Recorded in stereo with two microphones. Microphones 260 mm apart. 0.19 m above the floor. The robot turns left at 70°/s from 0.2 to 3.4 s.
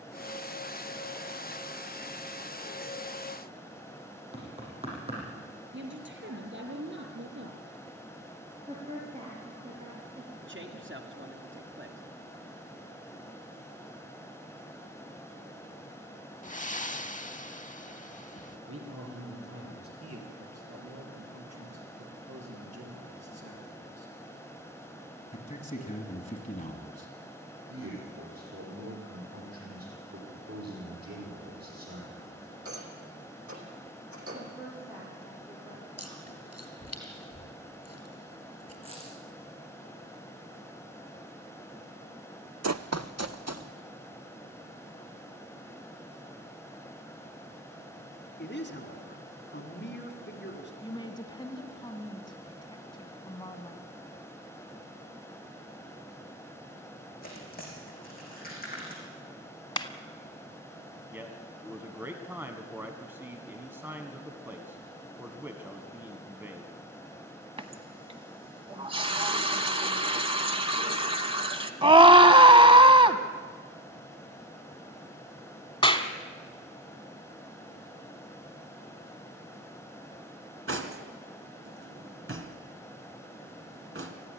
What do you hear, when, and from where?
4.3 s knocking: 25° right (ahead or behind), 6.5 m
5.7 s a woman speaking: 50° right (ahead or behind), 4 m
8.7 s a woman speaking: 25° right (ahead or behind), 4 m
10.4 s a man speaking: 50° right (ahead or behind), 2 m
16.4 s breathing: 30° left (ahead or behind), 0.5 m
18.7 s a man speaking: 60° right (ahead or behind), 5 m
20.0 s a man speaking: 70° right (ahead or behind), 5 m
25.3 s a man speaking: 25° left (ahead or behind), 1.5 m
27.7 s a man speaking: 70° right (ahead or behind), 6 m
32.6 s a rattle: 60° right (ahead or behind), 3 m
34.3 s a woman speaking: 5° right (ahead or behind), 8 m
36.0 s chewing: 65° left (ahead or behind), 3.5 m
38.8 s a dropped coin: 20° right (ahead or behind), 4 m
42.6 s running footsteps: 75° right (ahead or behind), 0.6 m
48.4 s a man speaking: 45° left (ahead or behind), 2 m
50.8 s a woman speaking: 15° left (ahead or behind), 1.5 m
57.2 s tearing paper: 35° left (ahead or behind), 6.5 m
59.8 s a clap: 15° left (ahead or behind), 0.9 m
61.1 s a man speaking: 10° right (ahead or behind), 1.2 m
67.6 s a running tap: 20° right (ahead or behind), 1.0 m
71.8 s a scream: 20° right (ahead or behind), 1.0 m
75.8 s a clap: 20° left (ahead or behind), 1.2 m
80.7 s cutlery clinking: 55° right (ahead or behind), 1.4 m